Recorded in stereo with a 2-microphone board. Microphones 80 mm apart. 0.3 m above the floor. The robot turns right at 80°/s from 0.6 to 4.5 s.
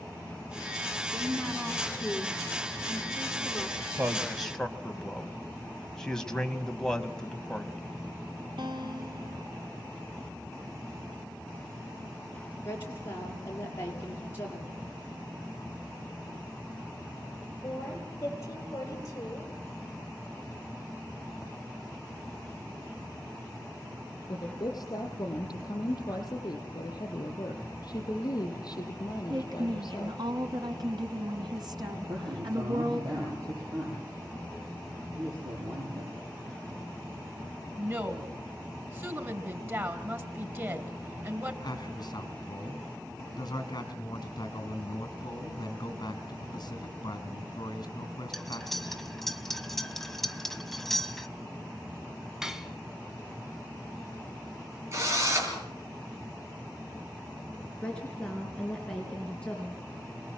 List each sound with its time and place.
1.1 s a woman speaking: 35° right, 3.5 m; by 3.7 s 170° left, 3.5 m
3.8 s a man speaking: 40° right (ahead or behind), 1.7 m; by 7.8 s 5° left (ahead or behind), 1.7 m
8.6 s a guitar: 70° right (ahead or behind), 3.5 m
12.7 s a woman speaking: 30° left (ahead or behind), 6 m
17.6 s a woman speaking: 35° left (ahead or behind), 8.5 m
24.3 s a woman speaking: 55° left (ahead or behind), 8 m
29.3 s a woman speaking: 60° right (ahead or behind), 3 m
32.0 s a man speaking: 60° right (ahead or behind), 8.5 m
37.8 s a woman speaking: 30° right (ahead or behind), 2.5 m
41.6 s a man speaking: 55° left (ahead or behind), 3 m
48.3 s cutlery clinking: 5° left (ahead or behind), 1.4 m
52.4 s cutlery clinking: 5° right (ahead or behind), 1.6 m
54.9 s a drill: 35° right (ahead or behind), 6 m
57.8 s a woman speaking: 10° left (ahead or behind), 4.5 m